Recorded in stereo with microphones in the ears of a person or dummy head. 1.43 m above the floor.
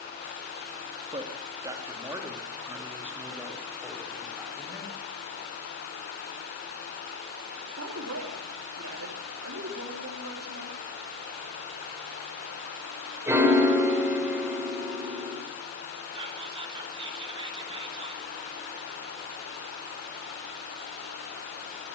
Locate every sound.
1.1 s a man speaking: 25° right (ahead or behind), 2.5 m; by 5.0 s centre (ahead or behind), 5.5 m
7.8 s a woman speaking: 85° right, 4 m
13.3 s a piano: 10° right (ahead or behind), 3.5 m
16.1 s whispering: 25° right (ahead or behind), 5 m